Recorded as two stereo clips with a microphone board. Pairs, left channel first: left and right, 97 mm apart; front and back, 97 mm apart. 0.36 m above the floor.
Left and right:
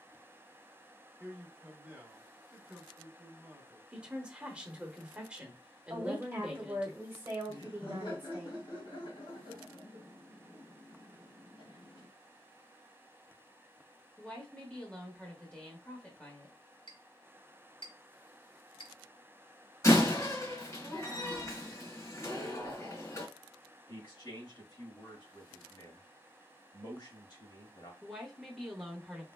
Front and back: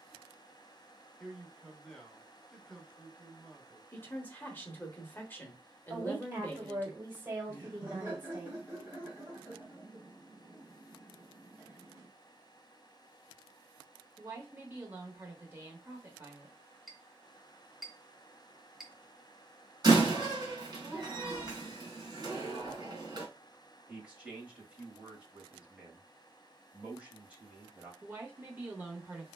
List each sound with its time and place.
1.2 s a man speaking: 85° right, 0.9 m
3.9 s a woman speaking: 30° right, 1.0 m
5.9 s a woman speaking: 135° right, 1.6 m
7.5 s laughter: 110° left, 2 m
14.2 s a woman speaking: 155° left, 1.1 m
16.9 s a clink: 95° left, 0.8 m
19.8 s a door slam: 140° left, 1.7 m
23.9 s a man speaking: 105° left, 1.7 m
28.0 s a woman speaking: straight behind, 0.8 m